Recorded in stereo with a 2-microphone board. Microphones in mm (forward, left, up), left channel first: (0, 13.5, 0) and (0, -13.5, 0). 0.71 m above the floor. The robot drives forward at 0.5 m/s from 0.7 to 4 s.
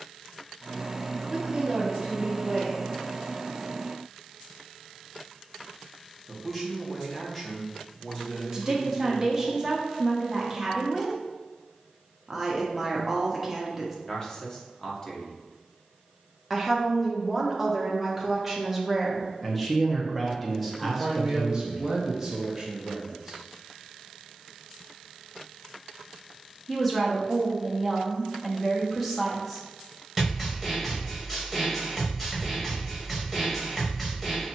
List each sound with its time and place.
1.1 s a woman speaking: 35° right (ahead or behind), 1.0 m; by 2.9 s 25° right (ahead or behind), 1.5 m
6.3 s a man speaking: 5° left (ahead or behind), 1.4 m
8.5 s a woman speaking: 20° right (ahead or behind), 1.0 m
12.3 s a woman speaking: 5° right (ahead or behind), 0.8 m
14.1 s a man speaking: 25° left (ahead or behind), 1.1 m
16.5 s a woman speaking: 10° right (ahead or behind), 1.0 m
19.4 s a man speaking: 5° left (ahead or behind), 0.9 m
20.8 s a man speaking: 15° right (ahead or behind), 0.7 m
26.7 s a woman speaking: 10° left (ahead or behind), 0.9 m
30.2 s a snare drum: 5° left (ahead or behind), 1.7 m